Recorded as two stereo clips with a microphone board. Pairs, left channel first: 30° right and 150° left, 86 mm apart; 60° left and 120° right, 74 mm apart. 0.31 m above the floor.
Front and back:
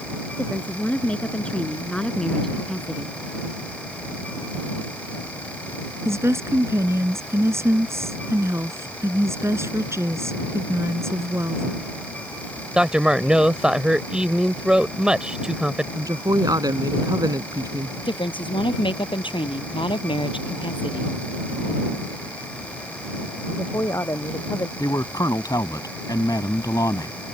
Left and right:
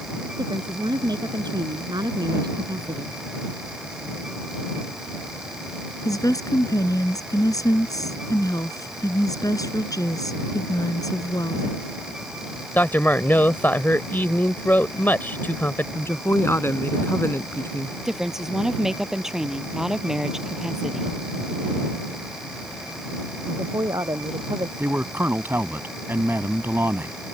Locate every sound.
0.4 s a woman speaking: 100° right; by 3.2 s 120° right
6.0 s a woman speaking: 95° left
12.8 s a man speaking: 80° left
15.9 s a woman speaking: 115° left
18.1 s a woman speaking: 35° right
23.5 s a woman speaking: 80° right
24.8 s a man speaking: 65° right